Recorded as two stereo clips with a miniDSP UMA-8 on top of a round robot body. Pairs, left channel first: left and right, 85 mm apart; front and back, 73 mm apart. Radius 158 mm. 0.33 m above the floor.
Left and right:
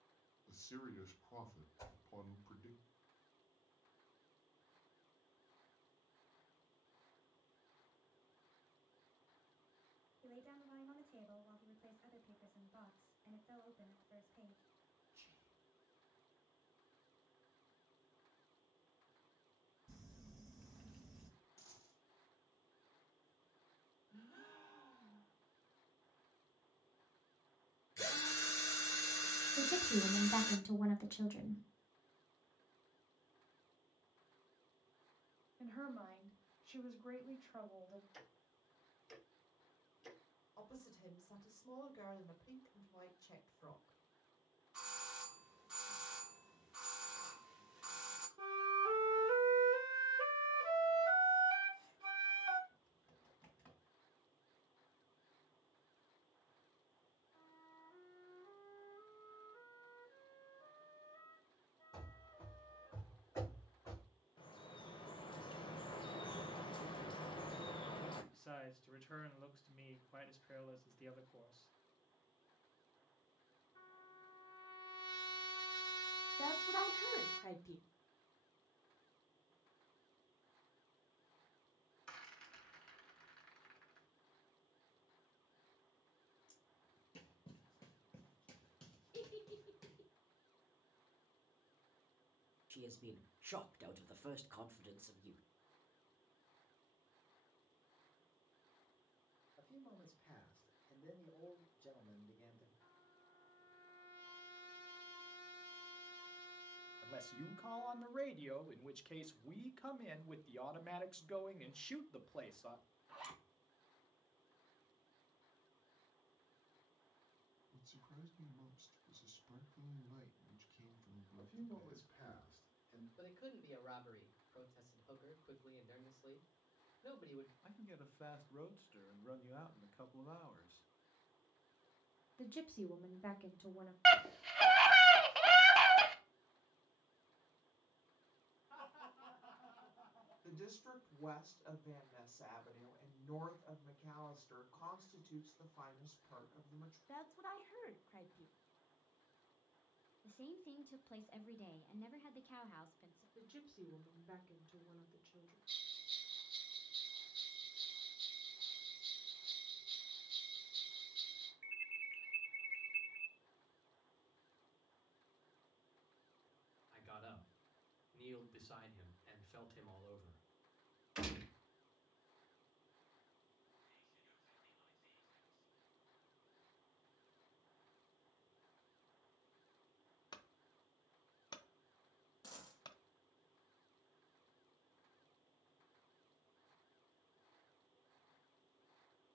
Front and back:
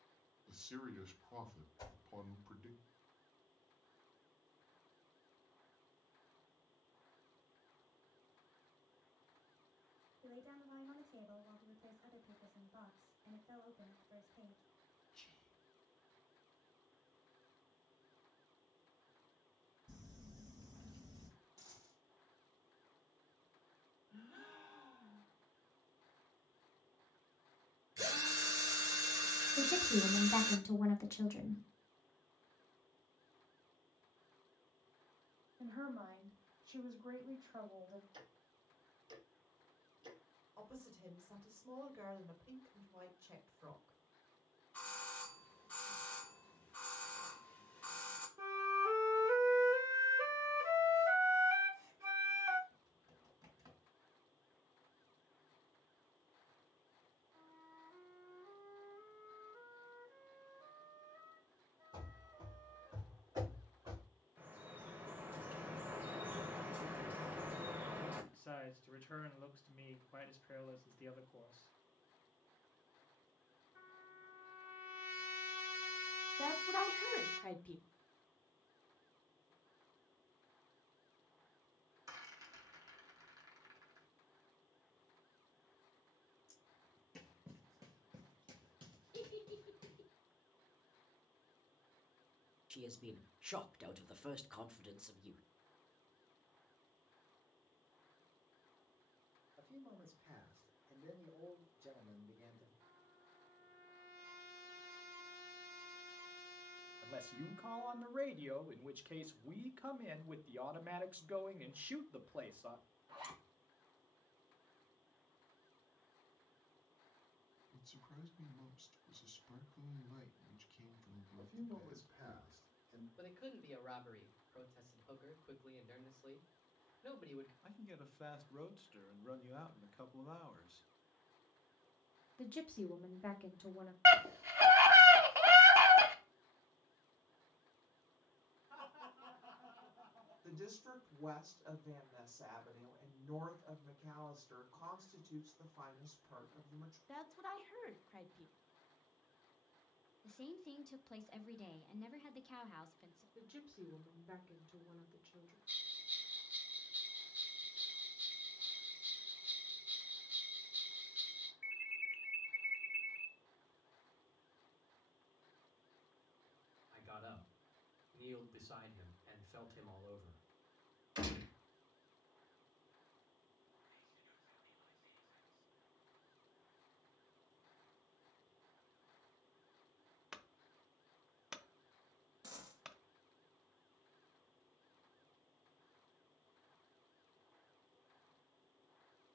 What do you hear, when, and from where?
0.5 s a man speaking: 110° left, 1.2 m
1.8 s a whoosh: 40° left, 0.9 m
10.2 s a woman speaking: 160° right, 2.5 m
15.1 s whispering: 75° right, 1.1 m
19.9 s crumpling: 170° right, 2 m
21.6 s a dropped coin: 145° left, 2.5 m
24.1 s a gasp: 115° left, 1.9 m
28.0 s a drill: 145° left, 0.9 m
29.6 s a woman speaking: 35° left, 1.4 m
35.6 s a woman speaking: 175° right, 2 m
38.1 s ticking: straight behind, 0.6 m
40.6 s a woman speaking: 130° left, 1.9 m
44.7 s a doorbell: 25° right, 1.3 m
48.4 s a flute: 130° right, 0.6 m
52.7 s typing on a keyboard: 155° left, 2.5 m
57.3 s a flute: 140° left, 1.6 m
61.9 s running footsteps: 175° left, 1.5 m; by 64.0 s 145° left, 2 m
64.4 s dripping: 115° left, 0.5 m
68.3 s a man speaking: 20° left, 0.8 m
73.8 s a trumpet: 120° left, 1.5 m
76.4 s a woman speaking: 60° left, 1.1 m
82.1 s a rattle: 170° left, 1.5 m
86.5 s footsteps: 55° left, 0.7 m; by 90.0 s 175° right, 1.6 m
89.1 s a giggle: 145° left, 2.5 m
92.7 s a man speaking: 115° right, 0.9 m
99.6 s a man speaking: 150° left, 1.4 m
102.8 s a trumpet: 150° left, 1.8 m
107.0 s a man speaking: 160° left, 0.9 m
113.1 s a zipper: 170° right, 1.2 m
117.7 s a man speaking: 80° right, 1.1 m
121.4 s a man speaking: 155° left, 2.5 m
123.2 s a man speaking: 75° left, 1.7 m
127.6 s a man speaking: 80° left, 1.0 m
132.4 s a woman speaking: 50° left, 1.1 m
134.1 s a scream: straight behind, 1.1 m
138.7 s laughter: 155° left, 1.9 m
140.4 s a woman speaking: 160° left, 1.6 m
147.1 s a woman speaking: 80° left, 0.9 m
150.2 s a woman speaking: 75° left, 0.9 m
153.3 s a woman speaking: 145° right, 1.1 m
155.7 s a bell: 110° right, 0.6 m
161.6 s an alarm: 140° right, 0.9 m
166.9 s a man speaking: 170° left, 1.9 m
171.2 s a gunshot: 175° right, 1.6 m
173.8 s whispering: 175° right, 2 m
180.3 s a clunk: 100° left, 0.5 m
182.4 s a dropped coin: 140° left, 1.1 m